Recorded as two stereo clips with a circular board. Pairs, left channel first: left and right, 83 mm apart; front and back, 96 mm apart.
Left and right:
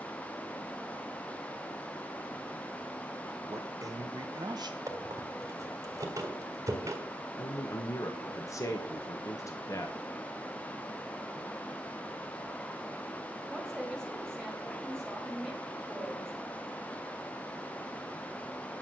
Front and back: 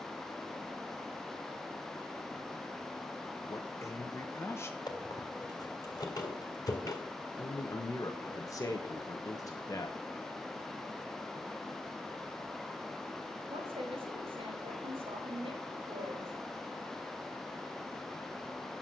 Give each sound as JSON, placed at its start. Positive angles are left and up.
{"t": 3.5, "sound": "a man speaking", "azimuth_deg": -50, "distance_m": 0.8}
{"t": 4.9, "sound": "a squeak", "azimuth_deg": -45, "distance_m": 1.7}
{"t": 7.4, "sound": "a man speaking", "azimuth_deg": 45, "distance_m": 1.2}
{"t": 13.5, "sound": "a woman speaking", "azimuth_deg": 175, "distance_m": 4.5}